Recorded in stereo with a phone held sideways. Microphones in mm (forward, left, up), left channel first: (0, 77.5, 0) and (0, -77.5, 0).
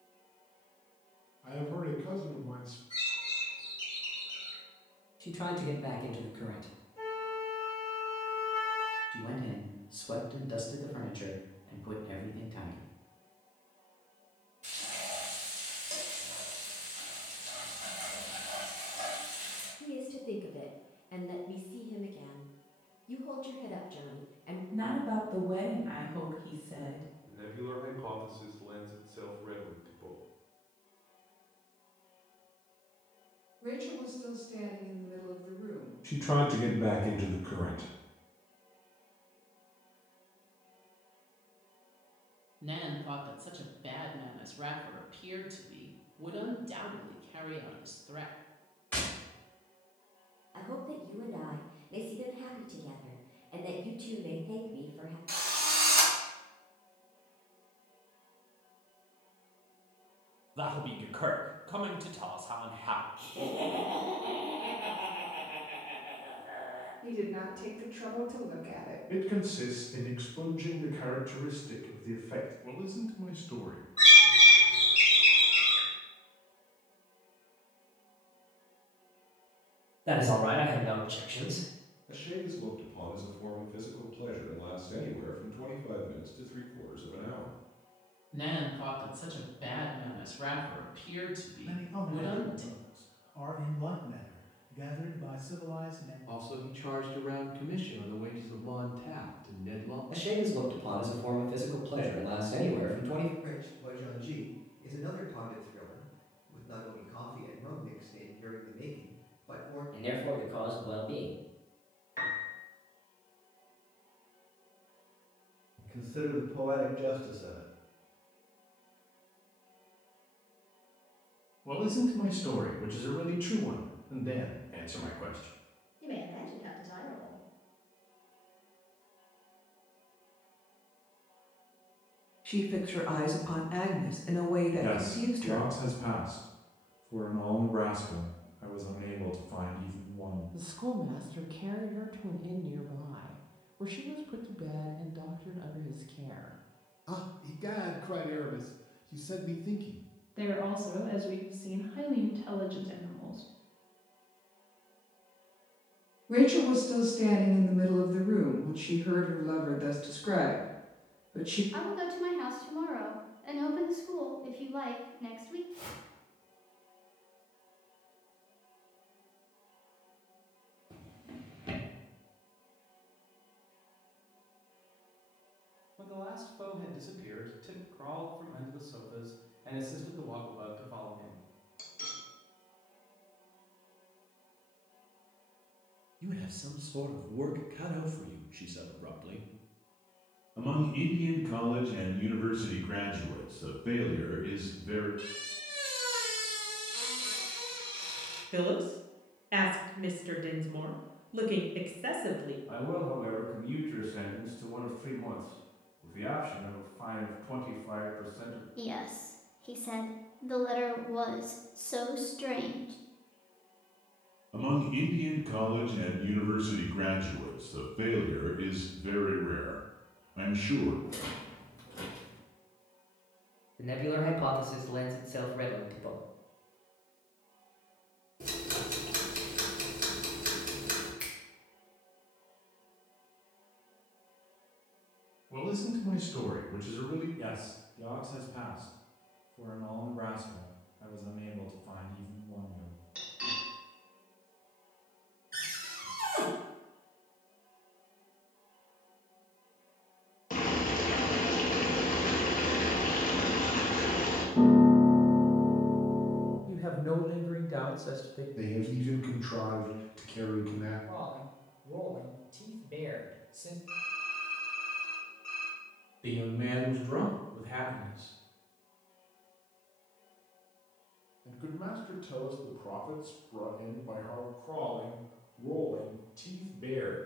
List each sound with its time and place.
1.4 s a man speaking: 5° left (ahead or behind), 1.2 m
2.9 s a bird: 30° left (ahead or behind), 1.4 m
5.2 s a man speaking: 25° left (ahead or behind), 0.8 m
7.0 s a flute: 20° left (ahead or behind), 0.9 m
9.1 s a man speaking: 30° left (ahead or behind), 1.0 m
14.6 s frying: 50° right (ahead or behind), 1.0 m
19.8 s a woman speaking: 65° left (ahead or behind), 0.5 m
24.7 s a woman speaking: 20° right (ahead or behind), 1.6 m
27.3 s a man speaking: 25° right (ahead or behind), 1.1 m
33.6 s a woman speaking: 20° right (ahead or behind), 1.7 m
36.0 s a man speaking: 20° left (ahead or behind), 0.7 m
42.6 s a woman speaking: 40° right (ahead or behind), 0.7 m
48.9 s tapping: 10° left (ahead or behind), 1.6 m
50.5 s a woman speaking: 30° right (ahead or behind), 0.8 m
55.3 s a drill: 85° right, 0.7 m
60.6 s a man speaking: 40° right (ahead or behind), 0.5 m
63.2 s laughter: 50° right (ahead or behind), 1.1 m
67.0 s a woman speaking: 50° right (ahead or behind), 0.9 m
69.1 s a man speaking: 20° left (ahead or behind), 1.9 m
72.6 s a man speaking: 10° left (ahead or behind), 0.8 m
74.0 s a bird: 45° left (ahead or behind), 1.2 m
80.1 s a man speaking: 45° right (ahead or behind), 0.9 m
82.1 s a man speaking: 65° left (ahead or behind), 1.2 m
88.3 s a woman speaking: 35° left (ahead or behind), 1.9 m
91.6 s a man speaking: 20° left (ahead or behind), 2.0 m
96.3 s a man speaking: 50° left (ahead or behind), 1.0 m
100.1 s a man speaking: 45° right (ahead or behind), 1.0 m
103.4 s a man speaking: 30° left (ahead or behind), 0.9 m
109.9 s a man speaking: 35° left (ahead or behind), 1.2 m
112.2 s a piano: 60° left (ahead or behind), 1.0 m
115.8 s a man speaking: 60° right (ahead or behind), 1.0 m
121.7 s a man speaking: 15° left (ahead or behind), 1.2 m
126.0 s a woman speaking: 50° left (ahead or behind), 1.3 m
132.4 s a woman speaking: 10° left (ahead or behind), 0.6 m
134.8 s a man speaking: 20° left (ahead or behind), 0.8 m
140.5 s a woman speaking: 30° right (ahead or behind), 0.5 m
147.1 s a man speaking: 25° left (ahead or behind), 0.6 m
150.4 s a woman speaking: 10° right (ahead or behind), 1.1 m
156.3 s a woman speaking: 5° right (ahead or behind), 1.7 m
161.7 s a woman speaking: 5° right (ahead or behind), 0.8 m
165.7 s a whoosh: 35° left (ahead or behind), 1.9 m
170.9 s a drawer: 30° right (ahead or behind), 0.6 m
176.0 s a man speaking: 25° right (ahead or behind), 1.0 m
181.8 s cutlery clinking: 65° left (ahead or behind), 0.5 m
186.2 s a man speaking: 70° right (ahead or behind), 0.6 m
190.6 s a man speaking: 5° right (ahead or behind), 0.8 m
195.2 s a squeak: 35° right (ahead or behind), 0.7 m
198.5 s a woman speaking: 60° right (ahead or behind), 0.6 m
202.7 s a man speaking: 25° left (ahead or behind), 1.9 m
208.8 s a woman speaking: 10° left (ahead or behind), 0.5 m
214.5 s a man speaking: 40° right (ahead or behind), 0.7 m
221.0 s a rattle: 20° left (ahead or behind), 1.3 m
223.8 s a man speaking: 65° left (ahead or behind), 0.7 m
228.4 s ticking: 60° right (ahead or behind), 0.8 m
231.2 s a finger snap: 10° right (ahead or behind), 0.7 m
235.5 s a man speaking: 20° left (ahead or behind), 1.7 m
237.4 s a man speaking: 30° left (ahead or behind), 0.9 m
243.2 s cutlery clinking: 10° right (ahead or behind), 1.2 m
245.5 s a cupboard door: 70° right (ahead or behind), 0.7 m
250.5 s boiling: 60° left (ahead or behind), 0.6 m
254.6 s a piano: 5° right (ahead or behind), 1.8 m
256.7 s a woman speaking: 25° left (ahead or behind), 0.6 m
258.6 s a man speaking: 5° left (ahead or behind), 1.4 m
261.1 s a man speaking: 55° right (ahead or behind), 1.0 m
263.9 s typing on a keyboard: 5° left (ahead or behind), 1.1 m
266.2 s a man speaking: 20° right (ahead or behind), 1.7 m
271.4 s a man speaking: 30° left (ahead or behind), 0.9 m
274.6 s a man speaking: 25° left (ahead or behind), 1.8 m